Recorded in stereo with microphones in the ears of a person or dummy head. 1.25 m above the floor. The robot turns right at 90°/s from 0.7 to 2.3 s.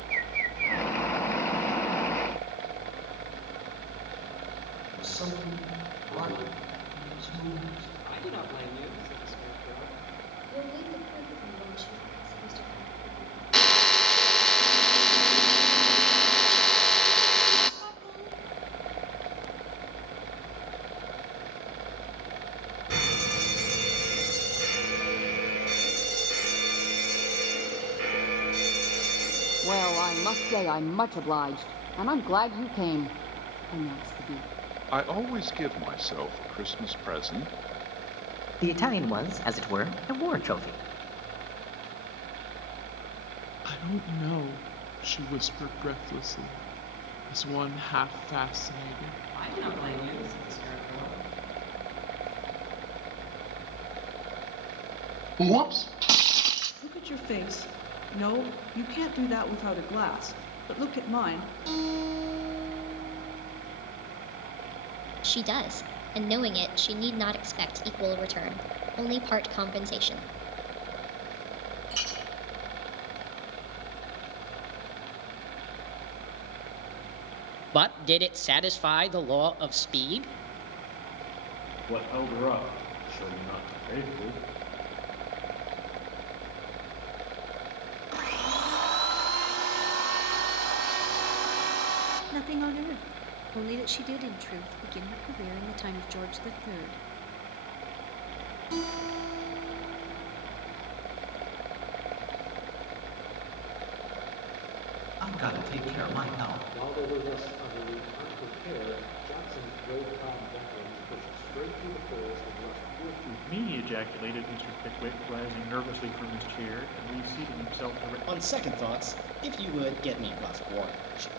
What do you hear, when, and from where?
0.1 s a bird: 50° right (ahead or behind), 2 m; by 0.9 s 35° right (ahead or behind), 2 m
4.9 s a man speaking: 35° right (ahead or behind), 6.5 m
8.1 s a man speaking: 50° left (ahead or behind), 4 m
10.5 s a woman speaking: 25° right (ahead or behind), 5.5 m
13.5 s a drill: 5° left (ahead or behind), 1.0 m
17.8 s a child speaking: 35° right (ahead or behind), 1.6 m
22.9 s a fire alarm: 75° right (ahead or behind), 6 m
29.6 s a woman speaking: 25° left (ahead or behind), 0.5 m
34.9 s a man speaking: 5° right (ahead or behind), 0.9 m
38.6 s a man speaking: 15° left (ahead or behind), 1.1 m
43.6 s a woman speaking: 75° left (ahead or behind), 0.8 m
49.4 s a man speaking: 85° right, 8 m
55.4 s breaking glass: 20° right (ahead or behind), 0.7 m
56.8 s a woman speaking: 70° left (ahead or behind), 1.7 m
61.7 s a guitar: 40° right (ahead or behind), 4 m
65.2 s a woman speaking: 35° right (ahead or behind), 1.1 m
71.9 s a clink: 45° right (ahead or behind), 7.5 m
77.7 s a man speaking: 40° right (ahead or behind), 0.6 m
81.9 s a man speaking: 50° left (ahead or behind), 2 m
88.1 s a blender: 60° right (ahead or behind), 2 m
92.3 s a woman speaking: 45° right (ahead or behind), 0.7 m
98.7 s a guitar: 55° right (ahead or behind), 7 m
105.2 s a man speaking: 60° right (ahead or behind), 6 m
106.7 s a man speaking: 45° left (ahead or behind), 3 m
113.2 s a man speaking: 10° left (ahead or behind), 1.9 m
118.3 s a man speaking: 40° right (ahead or behind), 1.8 m